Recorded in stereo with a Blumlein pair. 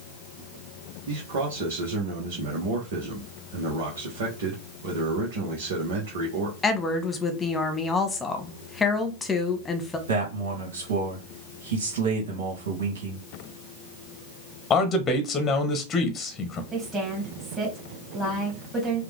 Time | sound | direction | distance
1.1 | a man speaking | 55° right | 1.6 m
6.6 | a woman speaking | 15° left | 1.3 m
10.1 | a man speaking | 65° right | 2.5 m
14.7 | a man speaking | 20° left | 1.1 m
16.7 | a woman speaking | 15° right | 2 m